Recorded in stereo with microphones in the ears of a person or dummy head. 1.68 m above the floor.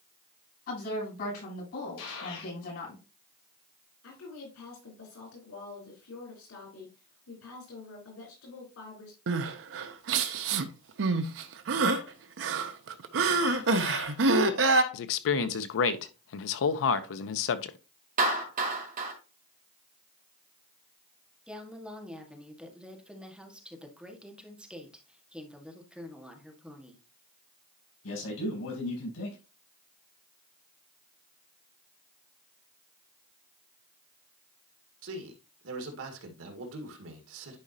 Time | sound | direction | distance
0.7 | a woman speaking | 60° left (ahead or behind) | 6.5 m
2.0 | a gunshot | 80° left | 5 m
4.0 | a woman speaking | 80° left | 4 m
9.3 | crying | 65° right (ahead or behind) | 0.7 m
14.9 | a man speaking | 70° left (ahead or behind) | 0.8 m
18.2 | a clap | 45° right (ahead or behind) | 2.5 m
21.5 | a woman speaking | 5° right (ahead or behind) | 1.8 m
28.0 | a man speaking | 85° left | 6 m
35.0 | a man speaking | 75° right (ahead or behind) | 1.6 m